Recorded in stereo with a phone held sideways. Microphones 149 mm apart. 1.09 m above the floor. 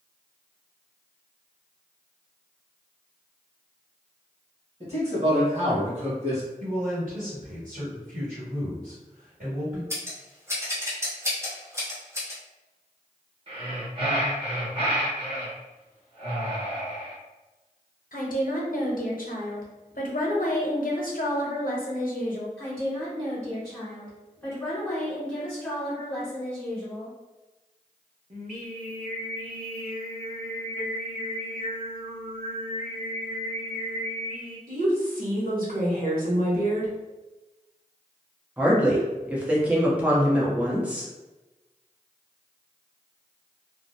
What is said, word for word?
It takes about an hour to cook this. You will anticipate certain future moves and will be I do not know, dear child, but run away and give Estrella her lesson as usual. I do not know, dear child, but run away and give Estrella her lesson as usual. Do you see those gray hairs in my beard? Hardly, if they came upon him at once.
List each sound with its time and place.
4.8 s a man speaking: 45° right (ahead or behind), 1.2 m
6.6 s a man speaking: 60° right (ahead or behind), 1.6 m
9.9 s scissors: 15° right (ahead or behind), 0.8 m
13.5 s breathing: 40° right (ahead or behind), 0.9 m
18.1 s a woman speaking: 70° left (ahead or behind), 0.7 m
22.6 s a woman speaking: 15° left (ahead or behind), 1.2 m
28.3 s singing: 60° right (ahead or behind), 0.7 m
34.7 s a woman speaking: 75° right (ahead or behind), 1.2 m
38.6 s a woman speaking: 10° right (ahead or behind), 0.7 m